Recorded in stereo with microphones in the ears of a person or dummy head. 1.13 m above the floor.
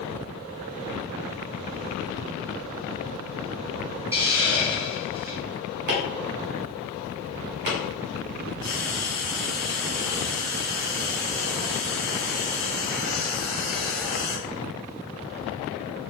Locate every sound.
4.1 s a hiss: 5° right (ahead or behind), 1.0 m
5.9 s chopping: 35° right (ahead or behind), 0.8 m
8.6 s frying: 5° left (ahead or behind), 1.3 m